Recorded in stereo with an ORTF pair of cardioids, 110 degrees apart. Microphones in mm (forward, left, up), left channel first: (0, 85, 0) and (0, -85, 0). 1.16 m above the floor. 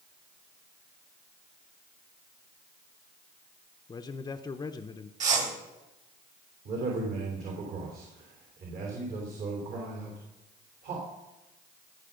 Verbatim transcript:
Regiment after regiment and... Let every man jump across, and as he does so, cry out, "Hop!"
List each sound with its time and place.
3.9 s a man speaking: 25° left, 0.7 m
5.2 s a whoosh: 45° right, 2.5 m
6.7 s a man speaking: 60° right, 3 m